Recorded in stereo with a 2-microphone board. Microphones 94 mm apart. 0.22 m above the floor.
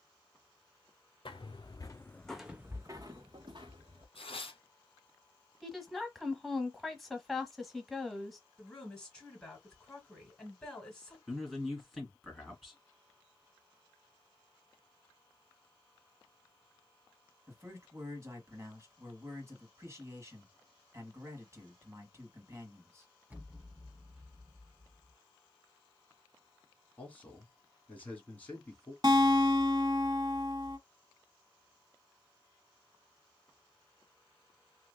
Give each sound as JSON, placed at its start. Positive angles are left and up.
{"t": 1.2, "sound": "footsteps", "side_deg": 60, "distance_m": 1.1}
{"t": 4.2, "sound": "tearing paper", "side_deg": 75, "distance_m": 1.2}
{"t": 5.6, "sound": "a woman speaking", "side_deg": 0, "distance_m": 1.1}
{"t": 8.6, "sound": "a woman speaking", "side_deg": 10, "distance_m": 3.0}
{"t": 11.3, "sound": "a man speaking", "side_deg": 5, "distance_m": 2.5}
{"t": 17.5, "sound": "a man speaking", "side_deg": -30, "distance_m": 1.4}
{"t": 23.3, "sound": "an explosion", "side_deg": -15, "distance_m": 0.7}
{"t": 27.0, "sound": "a man speaking", "side_deg": 15, "distance_m": 2.0}
{"t": 29.0, "sound": "a guitar", "side_deg": -45, "distance_m": 0.8}